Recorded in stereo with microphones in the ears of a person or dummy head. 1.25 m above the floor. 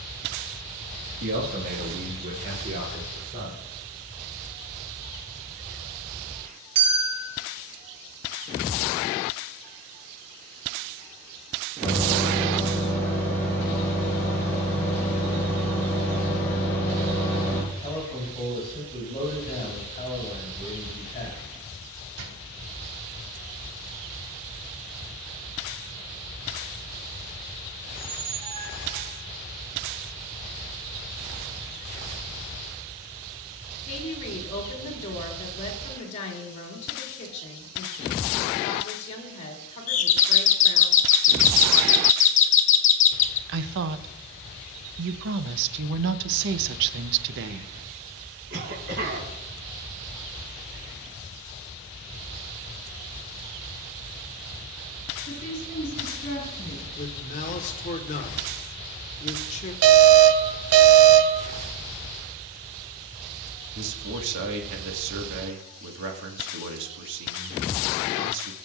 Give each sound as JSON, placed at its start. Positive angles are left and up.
{"t": 1.2, "sound": "a man speaking", "side_deg": -45, "distance_m": 1.3}
{"t": 6.8, "sound": "a bell", "side_deg": -30, "distance_m": 1.6}
{"t": 11.8, "sound": "a microwave", "side_deg": 15, "distance_m": 5.0}
{"t": 17.7, "sound": "a man speaking", "side_deg": 30, "distance_m": 6.5}
{"t": 22.2, "sound": "a drawer", "side_deg": -75, "distance_m": 3.5}
{"t": 27.9, "sound": "a squeak", "side_deg": -25, "distance_m": 1.5}
{"t": 33.9, "sound": "a woman speaking", "side_deg": 40, "distance_m": 2.5}
{"t": 39.9, "sound": "a doorbell", "side_deg": 40, "distance_m": 0.7}
{"t": 43.5, "sound": "a woman speaking", "side_deg": -60, "distance_m": 0.7}
{"t": 48.5, "sound": "a cough", "side_deg": -65, "distance_m": 4.0}
{"t": 55.3, "sound": "a woman speaking", "side_deg": 35, "distance_m": 6.5}
{"t": 57.0, "sound": "a man speaking", "side_deg": 40, "distance_m": 1.2}
{"t": 59.8, "sound": "an alarm", "side_deg": -60, "distance_m": 1.6}
{"t": 63.8, "sound": "a man speaking", "side_deg": -70, "distance_m": 1.5}